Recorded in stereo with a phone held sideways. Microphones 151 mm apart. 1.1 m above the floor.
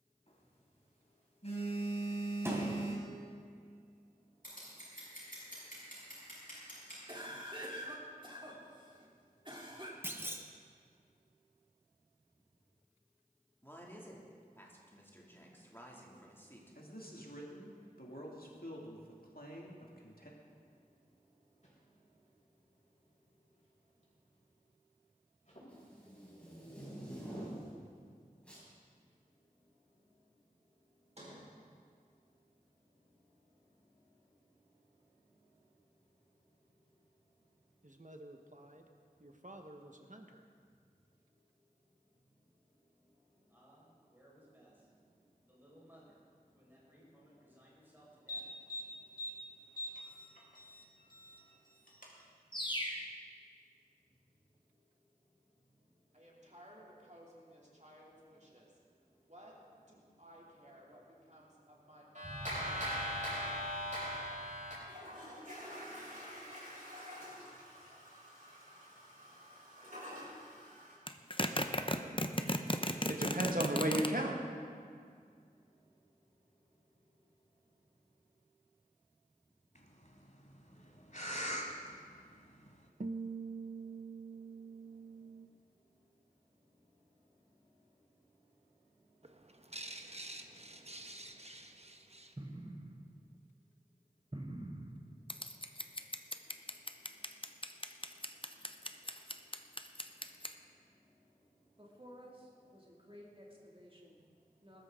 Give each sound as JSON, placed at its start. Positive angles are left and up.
{"t": 0.3, "sound": "a phone buzzing", "side_deg": 45, "distance_m": 3.0}
{"t": 2.5, "sound": "a thud", "side_deg": -15, "distance_m": 3.0}
{"t": 4.4, "sound": "scissors", "side_deg": 60, "distance_m": 6.5}
{"t": 7.1, "sound": "a cough", "side_deg": -35, "distance_m": 3.5}
{"t": 10.0, "sound": "a clunk", "side_deg": -15, "distance_m": 1.0}
{"t": 13.6, "sound": "a man speaking", "side_deg": 15, "distance_m": 2.5}
{"t": 16.8, "sound": "a man speaking", "side_deg": 75, "distance_m": 2.5}
{"t": 21.6, "sound": "a whoosh", "side_deg": 50, "distance_m": 4.5}
{"t": 25.7, "sound": "tape being pulled", "side_deg": 5, "distance_m": 5.5}
{"t": 31.2, "sound": "a sliding door", "side_deg": -45, "distance_m": 4.5}
{"t": 37.8, "sound": "a man speaking", "side_deg": -55, "distance_m": 1.2}
{"t": 43.5, "sound": "a man speaking", "side_deg": -15, "distance_m": 5.5}
{"t": 48.3, "sound": "an alarm", "side_deg": 65, "distance_m": 2.5}
{"t": 52.5, "sound": "a bird", "side_deg": 30, "distance_m": 1.3}
{"t": 56.1, "sound": "a woman speaking", "side_deg": -50, "distance_m": 3.0}
{"t": 62.1, "sound": "a clap", "side_deg": -55, "distance_m": 6.0}
{"t": 64.9, "sound": "a toilet flushing", "side_deg": -65, "distance_m": 5.5}
{"t": 71.1, "sound": "a zipper", "side_deg": 35, "distance_m": 0.6}
{"t": 73.1, "sound": "a woman speaking", "side_deg": -70, "distance_m": 1.7}
{"t": 79.8, "sound": "breathing", "side_deg": 50, "distance_m": 1.4}
{"t": 83.0, "sound": "a guitar", "side_deg": -65, "distance_m": 0.5}
{"t": 89.2, "sound": "a bird", "side_deg": -45, "distance_m": 0.7}
{"t": 92.4, "sound": "an explosion", "side_deg": -35, "distance_m": 1.0}
{"t": 95.3, "sound": "scissors", "side_deg": 35, "distance_m": 0.6}
{"t": 101.8, "sound": "a woman speaking", "side_deg": -35, "distance_m": 2.5}